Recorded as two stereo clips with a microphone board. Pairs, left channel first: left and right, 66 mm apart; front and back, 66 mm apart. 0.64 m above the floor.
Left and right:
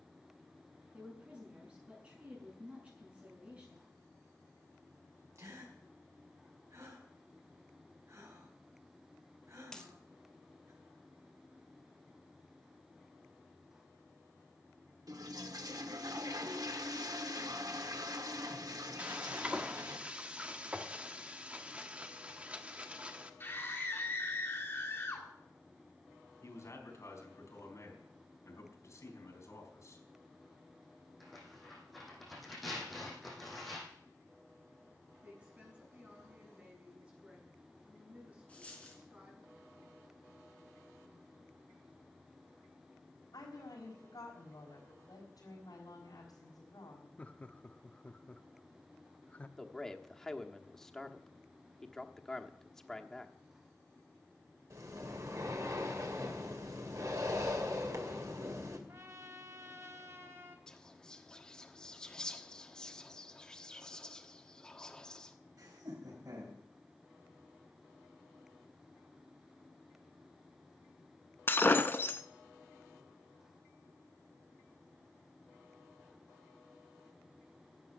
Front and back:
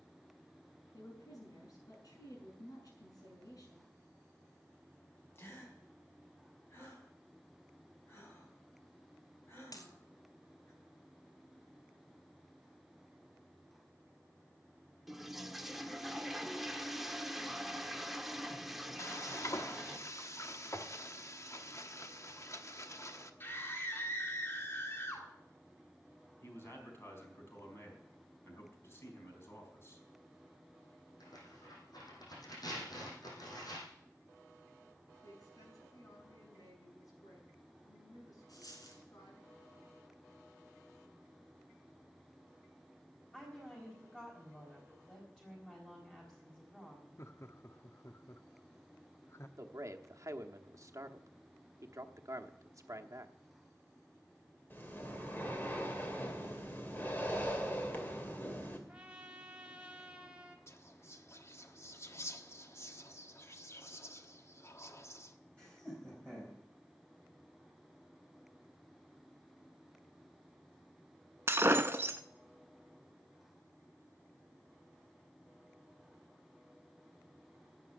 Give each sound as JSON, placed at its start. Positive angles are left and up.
{"t": 0.9, "sound": "a woman speaking", "azimuth_deg": -20, "distance_m": 6.5}
{"t": 5.3, "sound": "a gasp", "azimuth_deg": -50, "distance_m": 5.0}
{"t": 9.7, "sound": "a dropped coin", "azimuth_deg": 10, "distance_m": 1.8}
{"t": 15.1, "sound": "a toilet flushing", "azimuth_deg": -95, "distance_m": 1.2}
{"t": 19.0, "sound": "frying", "azimuth_deg": -25, "distance_m": 1.0}
{"t": 23.4, "sound": "a scream", "azimuth_deg": 45, "distance_m": 1.9}
{"t": 26.4, "sound": "a man speaking", "azimuth_deg": 50, "distance_m": 4.5}
{"t": 31.2, "sound": "tearing paper", "azimuth_deg": 0, "distance_m": 5.0}
{"t": 35.2, "sound": "a woman speaking", "azimuth_deg": -20, "distance_m": 6.5}
{"t": 38.5, "sound": "a dropped coin", "azimuth_deg": 20, "distance_m": 4.0}
{"t": 43.3, "sound": "a woman speaking", "azimuth_deg": 80, "distance_m": 4.5}
{"t": 47.2, "sound": "laughter", "azimuth_deg": 30, "distance_m": 0.9}
{"t": 49.6, "sound": "a man speaking", "azimuth_deg": 170, "distance_m": 1.0}
{"t": 54.7, "sound": "breathing", "azimuth_deg": -60, "distance_m": 2.5}
{"t": 58.9, "sound": "a trumpet", "azimuth_deg": -115, "distance_m": 1.4}
{"t": 60.7, "sound": "whispering", "azimuth_deg": 15, "distance_m": 1.4}
{"t": 65.6, "sound": "laughter", "azimuth_deg": -75, "distance_m": 4.5}
{"t": 71.5, "sound": "breaking glass", "azimuth_deg": 135, "distance_m": 0.9}